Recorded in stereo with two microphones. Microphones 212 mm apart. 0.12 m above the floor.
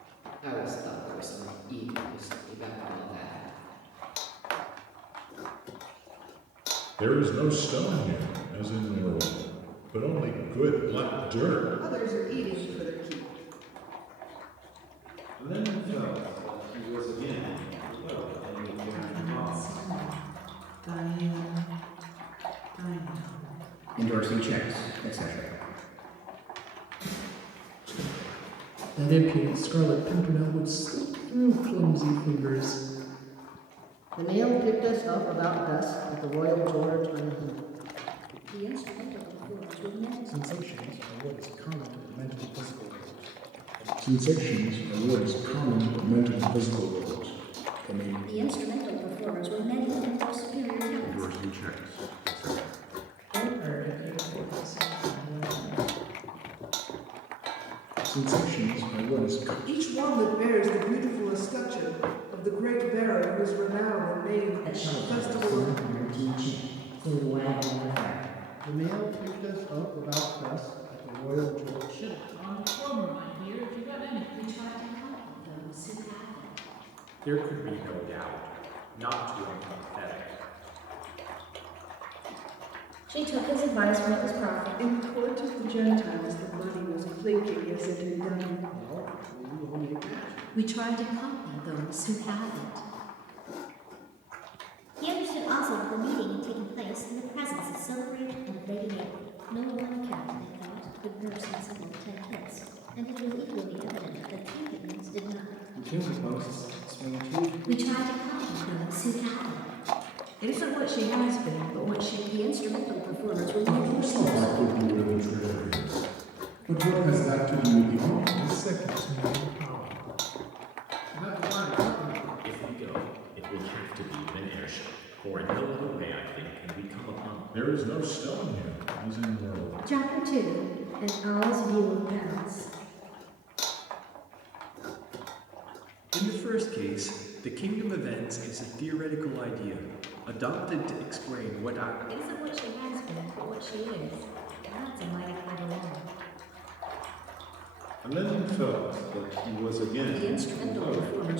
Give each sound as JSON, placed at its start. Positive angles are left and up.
{"t": 0.4, "sound": "a man speaking", "side_deg": 45, "distance_m": 2.5}
{"t": 7.0, "sound": "a man speaking", "side_deg": -25, "distance_m": 1.4}
{"t": 11.8, "sound": "a woman speaking", "side_deg": 5, "distance_m": 3.0}
{"t": 15.4, "sound": "a man speaking", "side_deg": 55, "distance_m": 2.5}
{"t": 18.9, "sound": "a woman speaking", "side_deg": -10, "distance_m": 1.5}
{"t": 24.0, "sound": "a man speaking", "side_deg": 25, "distance_m": 1.5}
{"t": 27.0, "sound": "footsteps", "side_deg": 55, "distance_m": 1.0}
{"t": 29.0, "sound": "a woman speaking", "side_deg": -10, "distance_m": 1.4}
{"t": 34.2, "sound": "a man speaking", "side_deg": 25, "distance_m": 1.1}
{"t": 38.5, "sound": "a woman speaking", "side_deg": 30, "distance_m": 2.0}
{"t": 40.2, "sound": "a man speaking", "side_deg": -15, "distance_m": 1.4}
{"t": 44.0, "sound": "a man speaking", "side_deg": -30, "distance_m": 2.0}
{"t": 48.2, "sound": "a woman speaking", "side_deg": 0, "distance_m": 1.7}
{"t": 51.0, "sound": "a man speaking", "side_deg": -5, "distance_m": 1.1}
{"t": 53.3, "sound": "a woman speaking", "side_deg": 15, "distance_m": 3.0}
{"t": 58.1, "sound": "a man speaking", "side_deg": 15, "distance_m": 1.2}
{"t": 59.7, "sound": "a woman speaking", "side_deg": 40, "distance_m": 1.9}
{"t": 64.6, "sound": "a man speaking", "side_deg": 50, "distance_m": 2.0}
{"t": 68.7, "sound": "a man speaking", "side_deg": -15, "distance_m": 1.4}
{"t": 71.9, "sound": "a woman speaking", "side_deg": -35, "distance_m": 1.9}
{"t": 74.3, "sound": "a woman speaking", "side_deg": 45, "distance_m": 2.5}
{"t": 77.2, "sound": "a man speaking", "side_deg": -10, "distance_m": 1.3}
{"t": 83.1, "sound": "a woman speaking", "side_deg": 15, "distance_m": 2.5}
{"t": 84.8, "sound": "a woman speaking", "side_deg": -10, "distance_m": 1.7}
{"t": 88.7, "sound": "a man speaking", "side_deg": -25, "distance_m": 1.3}
{"t": 90.5, "sound": "a woman speaking", "side_deg": 15, "distance_m": 1.3}
{"t": 95.0, "sound": "a woman speaking", "side_deg": 35, "distance_m": 1.2}
{"t": 99.5, "sound": "a woman speaking", "side_deg": 55, "distance_m": 2.0}
{"t": 105.8, "sound": "a man speaking", "side_deg": 20, "distance_m": 2.0}
{"t": 107.7, "sound": "a woman speaking", "side_deg": 55, "distance_m": 2.0}
{"t": 110.4, "sound": "a woman speaking", "side_deg": 20, "distance_m": 1.2}
{"t": 112.3, "sound": "a woman speaking", "side_deg": -10, "distance_m": 1.3}
{"t": 113.7, "sound": "a man speaking", "side_deg": -25, "distance_m": 2.5}
{"t": 118.3, "sound": "a man speaking", "side_deg": -20, "distance_m": 1.2}
{"t": 121.1, "sound": "a man speaking", "side_deg": 30, "distance_m": 1.6}
{"t": 122.4, "sound": "a man speaking", "side_deg": -20, "distance_m": 1.3}
{"t": 127.5, "sound": "a man speaking", "side_deg": -10, "distance_m": 1.8}
{"t": 129.9, "sound": "a woman speaking", "side_deg": 45, "distance_m": 2.0}
{"t": 136.1, "sound": "a man speaking", "side_deg": 0, "distance_m": 1.1}
{"t": 142.1, "sound": "a woman speaking", "side_deg": -25, "distance_m": 1.2}
{"t": 148.0, "sound": "a man speaking", "side_deg": 15, "distance_m": 1.8}
{"t": 150.1, "sound": "a woman speaking", "side_deg": 0, "distance_m": 1.2}